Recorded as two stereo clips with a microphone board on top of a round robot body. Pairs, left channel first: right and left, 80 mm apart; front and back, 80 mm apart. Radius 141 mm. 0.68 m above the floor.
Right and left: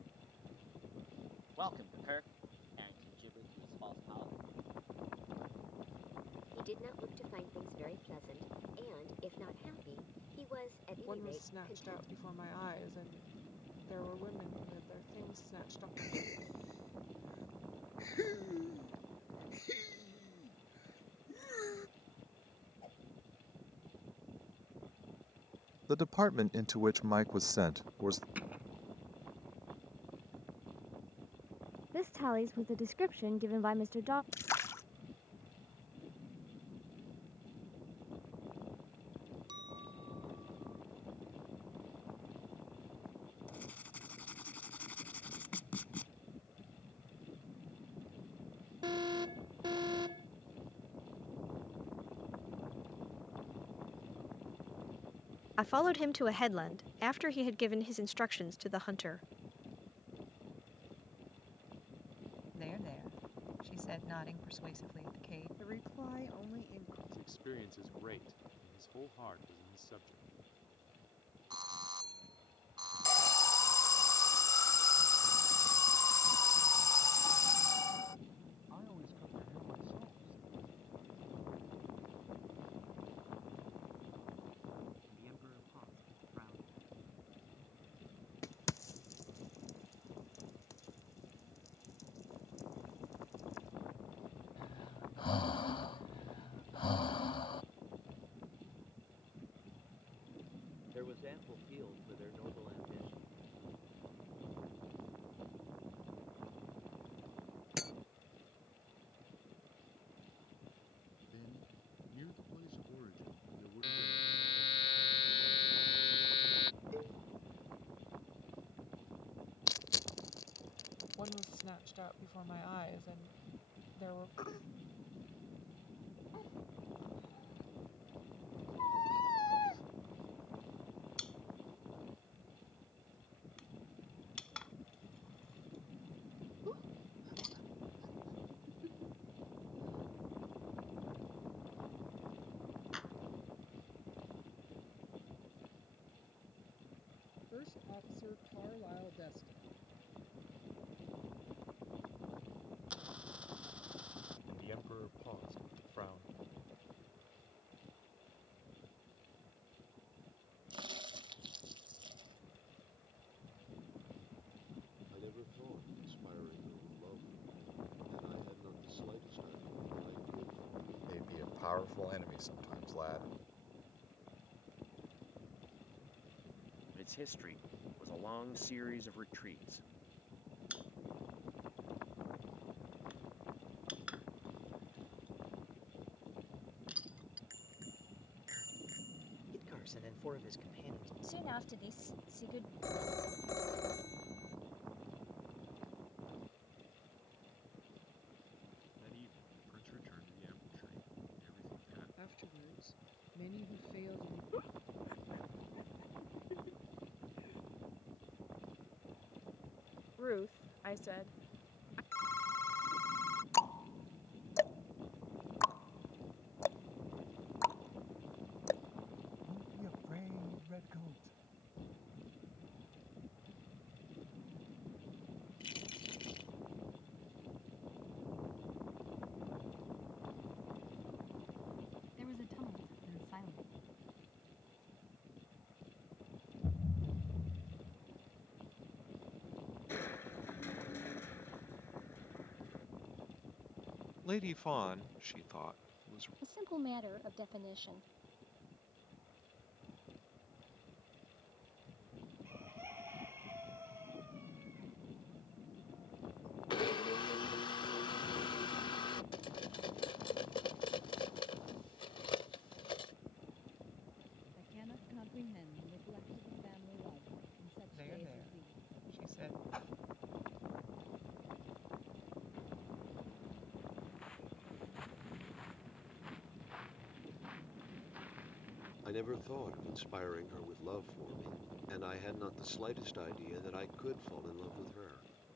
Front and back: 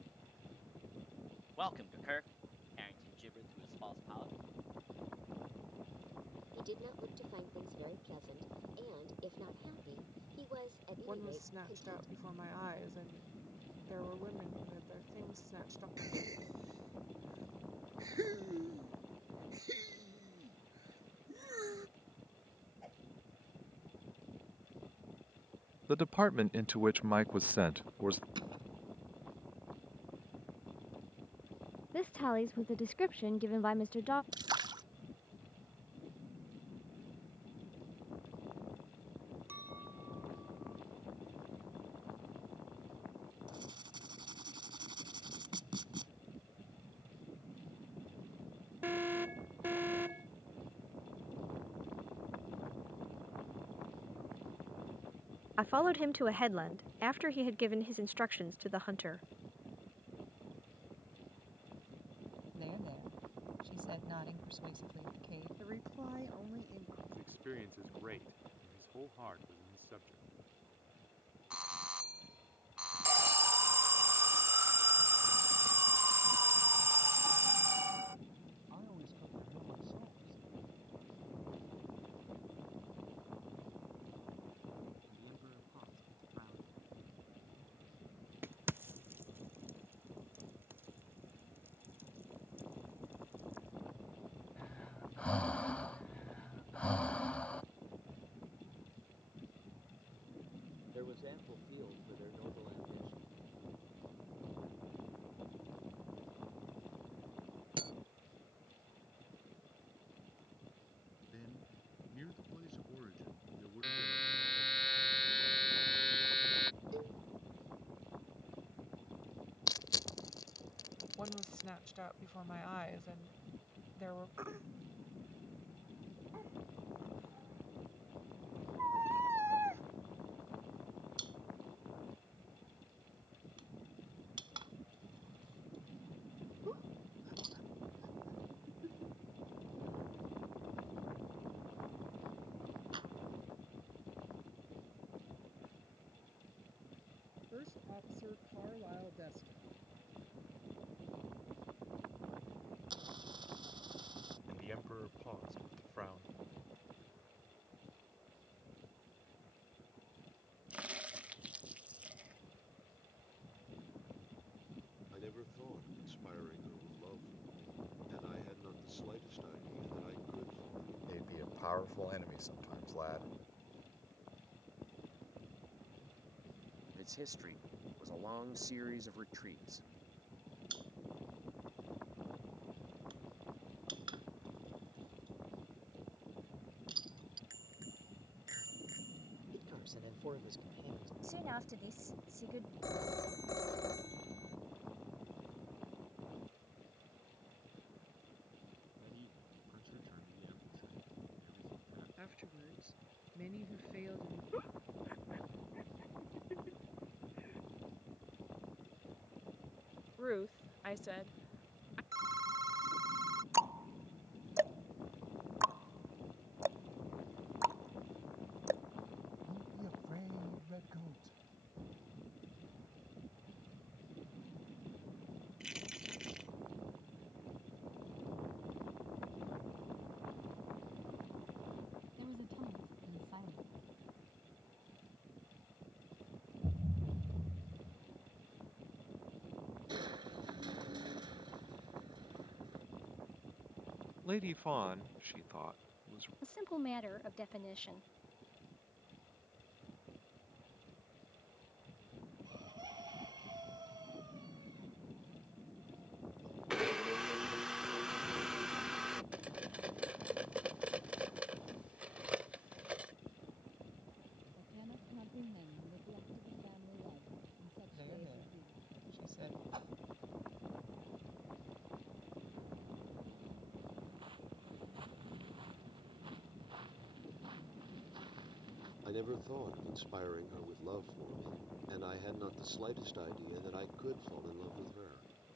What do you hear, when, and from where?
1.6 s a man speaking: 95° left; by 4.4 s 90° left
6.5 s a woman speaking: 160° right
11.1 s a woman speaking: 130° right
16.0 s a gasp: 140° right
22.8 s a whoosh: 90° right
25.9 s a man speaking: 115° left
28.4 s hammering: 160° left
31.9 s a woman speaking: 60° left
34.3 s a splash: 150° right
39.5 s a clink: 120° left
43.5 s writing: 160° right
48.8 s an alarm: 115° left
55.6 s a woman speaking: straight behind
62.5 s a woman speaking: 170° right
65.6 s a woman speaking: 140° right
67.1 s a man speaking: 115° right
71.5 s a doorbell: 105° left
73.0 s an alarm: 130° right
78.7 s a man speaking: 165° left
85.1 s a man speaking: 150° left
88.4 s a crack: 125° right
94.6 s breathing: 75° right
100.9 s a man speaking: 155° left
107.8 s breaking glass: 175° left
111.3 s a man speaking: 85° right
113.8 s a buzzer: 85° right
116.9 s a cowbell: 150° left
119.7 s crushing: 40° right
121.2 s a woman speaking: 80° right
124.4 s a baby crying: 120° right
131.2 s a pop: 170° right
136.7 s a giggle: 130° left
142.9 s a clap: 175° left
147.5 s a woman speaking: 130° right
152.9 s a dropped coin: 165° left
154.5 s a man speaking: 85° right
160.7 s a crack: 105° left
165.1 s a man speaking: 90° left
171.1 s a man speaking: 45° right
176.9 s a man speaking: 150° right
180.7 s a pop: 165° left
187.5 s a bicycle bell: 140° left
189.5 s a man speaking: 170° right
191.2 s a woman speaking: 130° right
192.8 s a phone ringing: 40° right
199.0 s a man speaking: 170° right
202.2 s a woman speaking: 105° right
204.5 s a giggle: 70° right
210.2 s a woman speaking: 90° right
212.1 s a phone ringing: 145° right
213.5 s ticking: 135° right
219.5 s a man speaking: 145° left
221.8 s an explosion: 125° right
225.6 s keys jangling: 100° right
232.2 s a woman speaking: 170° right
236.6 s a thud: 155° right
239.9 s crushing: 155° right
244.2 s a man speaking: 150° right
246.4 s a woman speaking: 75° left
252.4 s a bird: 150° left
256.7 s a blender: 95° right
259.3 s cutlery clinking: 105° right
264.6 s a woman speaking: straight behind
267.9 s a woman speaking: 165° left
269.7 s a whoosh: 170° right
272.5 s footsteps: 155° right; by 278.9 s 160° left
279.1 s a man speaking: 170° right